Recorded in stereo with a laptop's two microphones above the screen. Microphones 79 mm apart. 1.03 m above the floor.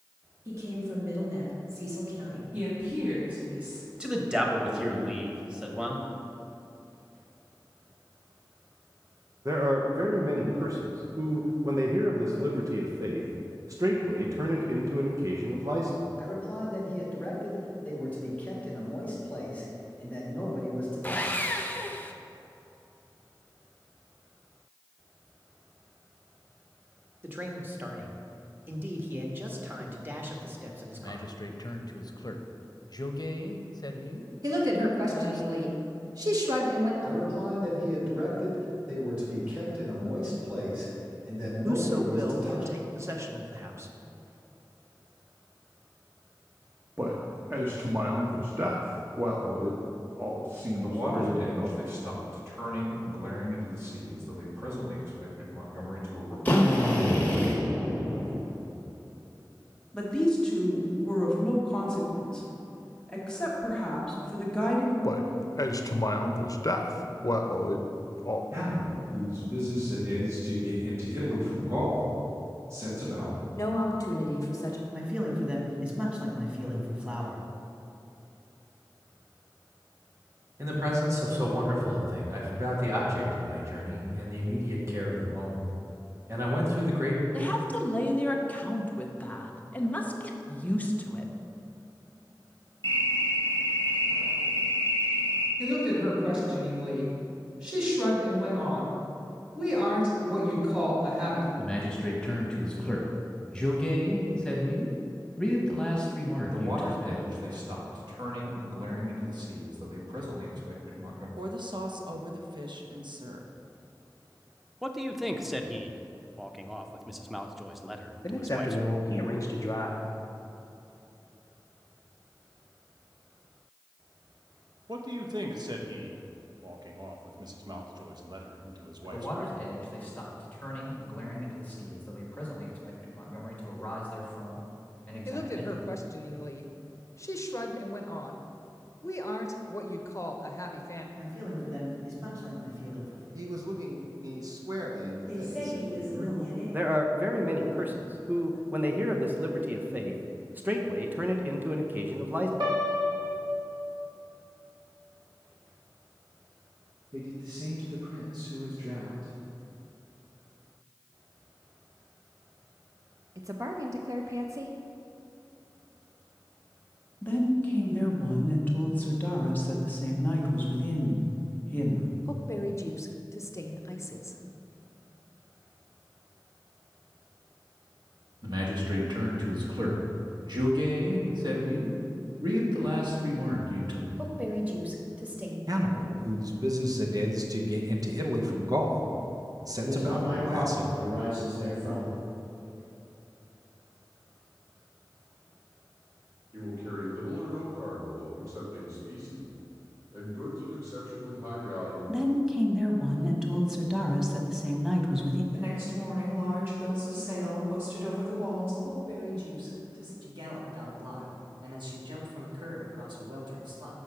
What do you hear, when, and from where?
0.5 s a woman speaking: 40° right (ahead or behind), 1.8 m
2.5 s a woman speaking: 20° right (ahead or behind), 1.5 m
4.0 s a man speaking: 10° right (ahead or behind), 1.3 m
9.4 s a man speaking: 45° right (ahead or behind), 0.6 m
16.2 s a man speaking: 20° left (ahead or behind), 1.3 m
21.0 s sawing: 20° left (ahead or behind), 0.6 m
27.2 s a man speaking: 25° right (ahead or behind), 1.2 m
30.9 s a man speaking: 60° left (ahead or behind), 0.7 m
34.4 s a woman speaking: 55° right (ahead or behind), 1.3 m
37.0 s a man speaking: 20° right (ahead or behind), 2 m
41.6 s a man speaking: 35° right (ahead or behind), 0.7 m
47.0 s a man speaking: 30° right (ahead or behind), 0.8 m
50.7 s a man speaking: 35° right (ahead or behind), 1.8 m
56.5 s a drill: 20° left (ahead or behind), 1.4 m
59.9 s a woman speaking: 10° left (ahead or behind), 1.1 m
65.0 s a man speaking: 50° left (ahead or behind), 0.6 m
68.5 s a man speaking: 35° right (ahead or behind), 1.4 m
73.5 s a woman speaking: 45° left (ahead or behind), 1.1 m
74.9 s a man speaking: 20° right (ahead or behind), 1.8 m
80.6 s a man speaking: 40° right (ahead or behind), 1.3 m
87.3 s a woman speaking: 20° left (ahead or behind), 0.6 m
92.8 s an alarm: 70° right (ahead or behind), 1.6 m
95.6 s a woman speaking: 15° right (ahead or behind), 2 m
101.6 s a man speaking: 10° left (ahead or behind), 1.0 m
106.4 s a man speaking: 70° right (ahead or behind), 1.7 m
111.4 s a woman speaking: 80° right, 0.8 m
114.8 s a man speaking: centre (ahead or behind), 0.6 m
118.2 s a man speaking: 40° left (ahead or behind), 0.6 m
124.9 s a man speaking: 60° right (ahead or behind), 0.9 m
129.0 s a man speaking: 25° left (ahead or behind), 1.2 m
135.2 s a woman speaking: 40° left (ahead or behind), 0.7 m
141.2 s a man speaking: 45° right (ahead or behind), 2 m
143.3 s a man speaking: 50° right (ahead or behind), 0.8 m
145.3 s a woman speaking: 15° right (ahead or behind), 1.5 m
146.7 s a man speaking: 25° right (ahead or behind), 0.5 m
152.6 s a piano: 75° right (ahead or behind), 2 m
157.1 s a man speaking: 60° right (ahead or behind), 1.0 m
163.3 s a woman speaking: 45° right (ahead or behind), 0.5 m
167.2 s a woman speaking: 25° left (ahead or behind), 0.9 m
172.2 s a woman speaking: 40° left (ahead or behind), 0.6 m
178.4 s a man speaking: 70° right (ahead or behind), 1.5 m
184.2 s a woman speaking: 20° right (ahead or behind), 1.3 m
185.7 s a man speaking: 50° right (ahead or behind), 0.8 m
189.8 s a man speaking: 70° right (ahead or behind), 1.8 m
196.5 s a man speaking: 45° right (ahead or behind), 2.5 m
202.1 s a woman speaking: 5° right (ahead or behind), 1.3 m
205.5 s a woman speaking: 30° right (ahead or behind), 2.5 m
208.8 s a woman speaking: 75° right (ahead or behind), 2.5 m
210.2 s a man speaking: 80° right, 1.7 m